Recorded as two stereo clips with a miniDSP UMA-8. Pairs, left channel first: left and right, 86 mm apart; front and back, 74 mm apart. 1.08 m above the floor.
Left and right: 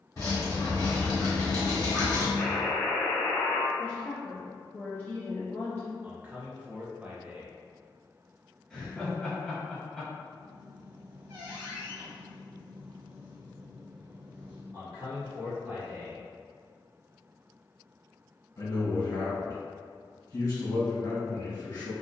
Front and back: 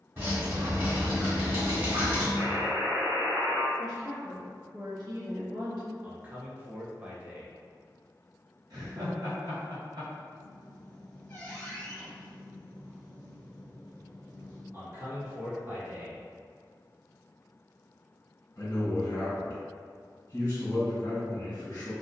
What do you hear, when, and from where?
0.2 s dripping: 130° left, 1.3 m
2.4 s a buzzer: 135° left, 0.5 m
3.8 s a woman speaking: 155° left, 0.6 m
6.0 s a man speaking: 140° right, 0.5 m
8.7 s laughter: 170° left, 1.0 m
10.3 s a squeak: 70° right, 1.1 m
14.7 s a man speaking: 130° right, 1.1 m
18.6 s a man speaking: 55° left, 1.0 m